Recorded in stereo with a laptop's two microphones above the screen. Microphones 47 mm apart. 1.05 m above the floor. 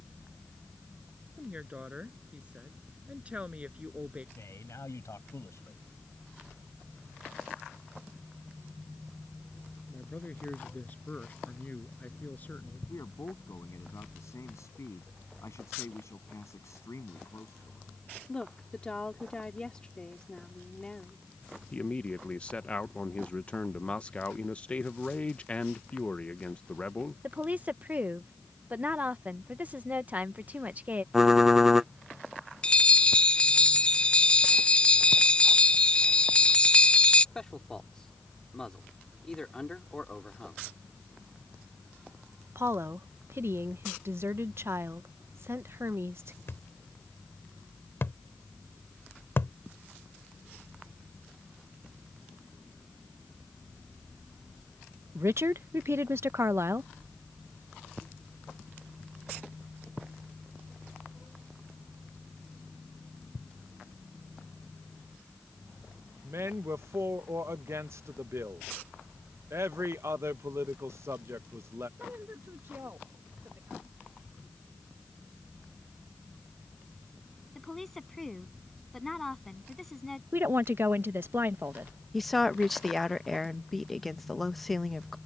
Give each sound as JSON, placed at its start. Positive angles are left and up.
{"t": 1.4, "sound": "a woman speaking", "side_deg": -25}
{"t": 4.3, "sound": "a man speaking", "side_deg": 80}
{"t": 9.9, "sound": "a man speaking", "side_deg": 35}
{"t": 12.9, "sound": "a man speaking", "side_deg": 85}
{"t": 18.3, "sound": "a woman speaking", "side_deg": 20}
{"t": 21.7, "sound": "a man speaking", "side_deg": 25}
{"t": 27.2, "sound": "a woman speaking", "side_deg": -30}
{"t": 31.1, "sound": "typing on a keyboard", "side_deg": -10}
{"t": 32.6, "sound": "a bell", "side_deg": 25}
{"t": 37.4, "sound": "a man speaking", "side_deg": 15}
{"t": 42.5, "sound": "a woman speaking", "side_deg": -55}
{"t": 46.5, "sound": "a thud", "side_deg": 55}
{"t": 55.1, "sound": "a woman speaking", "side_deg": -65}
{"t": 66.2, "sound": "a man speaking", "side_deg": -65}
{"t": 72.0, "sound": "a woman speaking", "side_deg": -60}
{"t": 77.5, "sound": "a woman speaking", "side_deg": 5}
{"t": 80.3, "sound": "a woman speaking", "side_deg": -50}
{"t": 82.1, "sound": "a woman speaking", "side_deg": 0}